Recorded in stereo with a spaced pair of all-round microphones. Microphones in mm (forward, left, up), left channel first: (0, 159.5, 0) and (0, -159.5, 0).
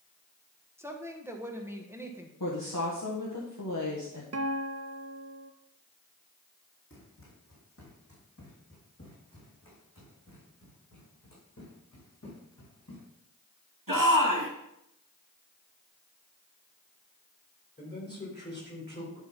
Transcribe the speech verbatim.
Something that wouldn't mean anything for the sauce over the fillets and die! And then Sir Tristram took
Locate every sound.
0.8 s a woman speaking: 10° right (ahead or behind), 1.2 m
2.4 s a woman speaking: 75° left (ahead or behind), 1.5 m
4.3 s a guitar: 50° right (ahead or behind), 0.6 m
6.9 s running footsteps: 40° left (ahead or behind), 3.5 m; by 13.1 s 60° left (ahead or behind), 7 m
13.9 s a shout: 85° right, 2.5 m
17.8 s a man speaking: 30° left (ahead or behind), 3.5 m